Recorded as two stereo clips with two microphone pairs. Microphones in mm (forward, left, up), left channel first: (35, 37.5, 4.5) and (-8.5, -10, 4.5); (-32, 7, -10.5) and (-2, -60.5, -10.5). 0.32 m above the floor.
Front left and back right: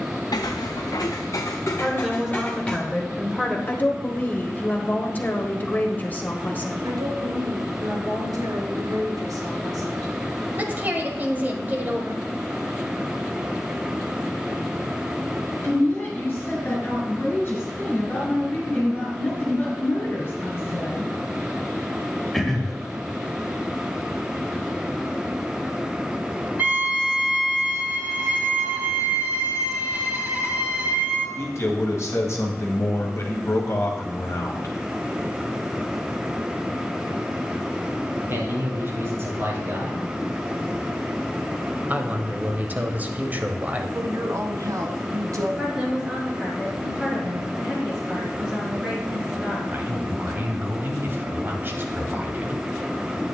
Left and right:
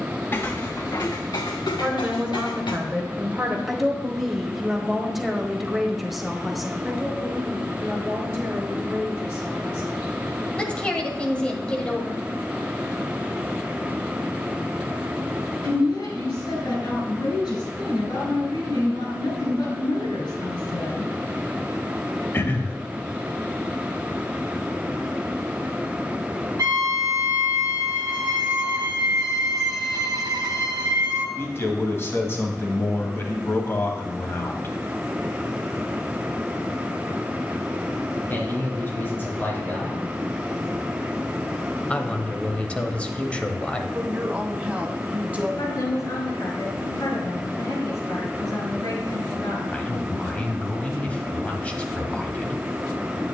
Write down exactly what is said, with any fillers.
Part of them was on the carpet, and part of... I don't believe you have voluntarily degraded yourself, I said. I don't believe you have voluntarily degraded yourself, I said. Let's carry the things in, get it over. And yet you said that outrageous thing about my reading about nothing but murders, I said. Mitya would have said something more, but he broke off and went out. Can any of these reasons apply to God? I wonder, will he tell his future wife? For your own health, Mitya. Part of them was on the carpet, part of them, the heaviest part, was on the grave next to God. I don't mind going if lunch is provided.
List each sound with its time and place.
0.3 s footsteps: 55° left, 1.7 m; by 2.8 s 120° left, 1.5 m
1.8 s a woman speaking: 50° right, 1.2 m
3.7 s a woman speaking: 20° left, 1.3 m
6.8 s a woman speaking: 140° right, 4.5 m
10.6 s a woman speaking: straight behind, 1.7 m
15.6 s a woman speaking: 105° left, 6 m
22.3 s throat clearing: 130° left, 1.1 m
26.6 s a violin: 75° right, 1.9 m
31.4 s a man speaking: 70° left, 2.0 m
38.1 s a man speaking: 175° left, 4 m
41.9 s a man speaking: straight behind, 1.1 m
43.9 s a woman speaking: 135° right, 1.7 m
45.5 s a woman speaking: 145° left, 6 m
49.7 s a man speaking: straight behind, 1.9 m